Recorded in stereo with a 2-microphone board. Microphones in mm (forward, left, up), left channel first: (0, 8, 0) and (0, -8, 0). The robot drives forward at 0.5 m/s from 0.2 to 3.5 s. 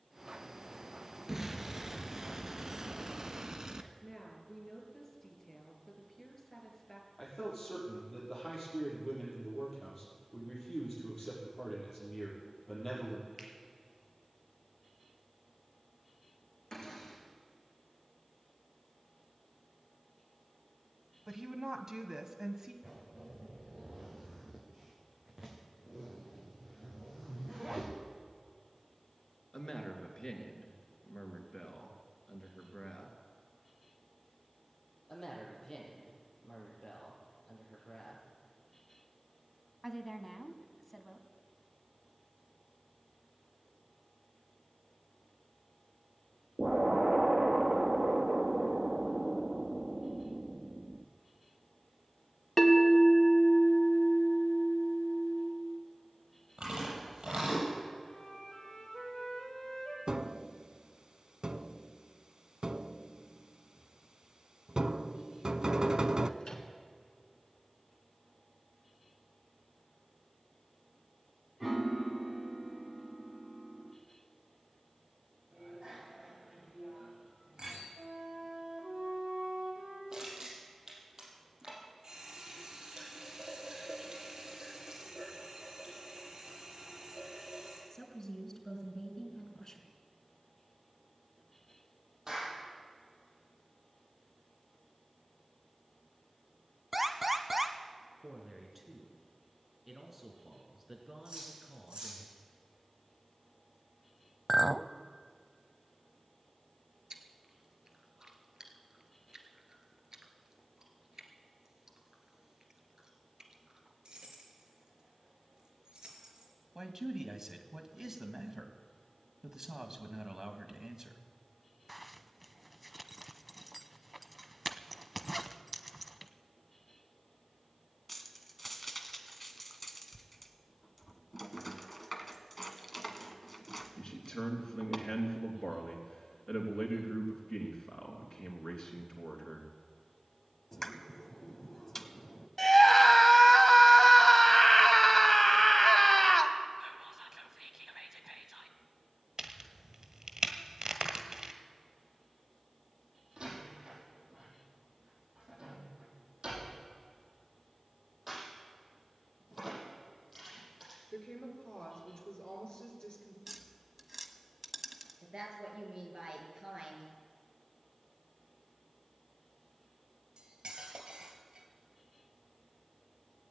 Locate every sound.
1.3 s an explosion: 25° right (ahead or behind), 2.0 m; by 3.9 s 50° right (ahead or behind), 1.2 m
4.0 s a woman speaking: 20° left (ahead or behind), 4 m
7.2 s a man speaking: 20° left (ahead or behind), 7 m
13.4 s a finger snap: 5° left (ahead or behind), 4 m
16.7 s a cupboard door: 45° left (ahead or behind), 6 m
21.3 s a woman speaking: 35° right (ahead or behind), 1.1 m
22.8 s a zipper: 15° right (ahead or behind), 4.5 m
29.5 s a woman speaking: 60° left (ahead or behind), 3 m
35.1 s a woman speaking: 40° left (ahead or behind), 5.5 m
39.8 s a woman speaking: 10° left (ahead or behind), 1.6 m
46.6 s an explosion: 45° right (ahead or behind), 1.1 m
52.6 s a bell: 25° left (ahead or behind), 1.5 m
56.6 s chewing: 65° right (ahead or behind), 8.5 m
58.0 s a flute: 60° left (ahead or behind), 4.5 m
60.1 s tapping: 60° right (ahead or behind), 0.6 m
66.4 s a microwave: 60° left (ahead or behind), 2 m
71.6 s a piano: 10° right (ahead or behind), 1.5 m
75.5 s a bicycle bell: 70° right (ahead or behind), 9 m
78.0 s a flute: 80° right, 3.5 m
80.1 s crushing: 35° right (ahead or behind), 4 m
82.0 s a running tap: 40° right (ahead or behind), 5 m
87.9 s a woman speaking: 35° left (ahead or behind), 3 m
92.3 s a clap: 30° right (ahead or behind), 7 m
96.9 s an alarm: 15° right (ahead or behind), 1.2 m
98.2 s a man speaking: 10° right (ahead or behind), 2.5 m
101.2 s cutlery clinking: 75° right (ahead or behind), 8.5 m
104.5 s a clink: 20° right (ahead or behind), 0.5 m
107.1 s chewing: 35° right (ahead or behind), 1.8 m
114.0 s keys jangling: 60° right (ahead or behind), 3.5 m
116.8 s a man speaking: 30° right (ahead or behind), 1.6 m
121.9 s a zipper: centre (ahead or behind), 0.7 m
128.1 s keys jangling: 10° left (ahead or behind), 1.3 m
134.0 s a man speaking: 55° left (ahead or behind), 3 m
140.7 s a pop: 25° left (ahead or behind), 1.0 m
142.6 s a scream: 20° left (ahead or behind), 1.1 m
146.8 s whispering: 25° right (ahead or behind), 1.4 m
149.4 s a crack: 40° right (ahead or behind), 1.5 m
153.4 s a door slam: 60° right (ahead or behind), 6.5 m
158.3 s a crack: 5° right (ahead or behind), 6.5 m
161.1 s a woman speaking: 65° left (ahead or behind), 4 m
163.5 s tapping: 5° right (ahead or behind), 1.3 m
165.2 s a woman speaking: 45° right (ahead or behind), 4.5 m
170.4 s cutlery clinking: 75° right (ahead or behind), 2.5 m